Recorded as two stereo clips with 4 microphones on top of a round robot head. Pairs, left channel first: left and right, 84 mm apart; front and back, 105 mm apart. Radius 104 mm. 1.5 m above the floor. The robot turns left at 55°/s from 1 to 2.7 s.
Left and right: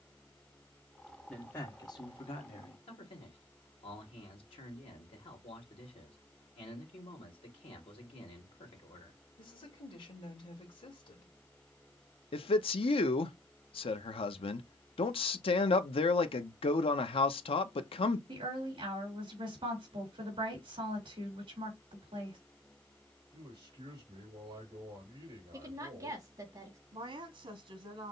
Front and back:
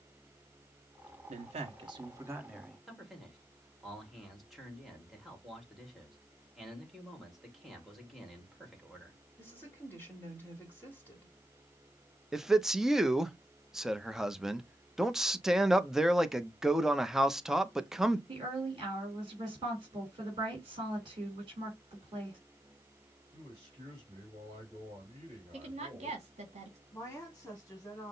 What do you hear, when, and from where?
1.3 s a man speaking: 170° left, 1.4 m; by 2.8 s 95° left, 1.4 m
2.9 s a man speaking: 95° left, 1.9 m
9.4 s a woman speaking: 75° left, 1.9 m
12.3 s a man speaking: 95° left, 0.7 m
18.3 s a woman speaking: 130° right, 3.5 m
23.3 s a man speaking: 120° right, 3 m
25.5 s a woman speaking: 150° right, 1.8 m
26.9 s a woman speaking: 80° right, 1.0 m